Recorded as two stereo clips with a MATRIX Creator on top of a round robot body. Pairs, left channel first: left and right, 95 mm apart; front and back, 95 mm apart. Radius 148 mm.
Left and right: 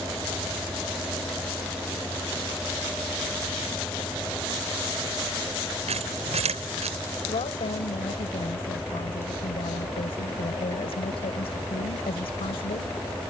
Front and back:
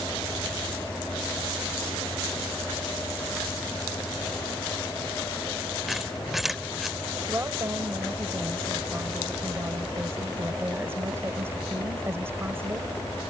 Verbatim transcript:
Well done now begins the struggle between balancing the appearance marketing strategies as responsible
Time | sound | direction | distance
5.9 | a squeak | 90° right | ?
7.3 | a woman speaking | 115° left | ?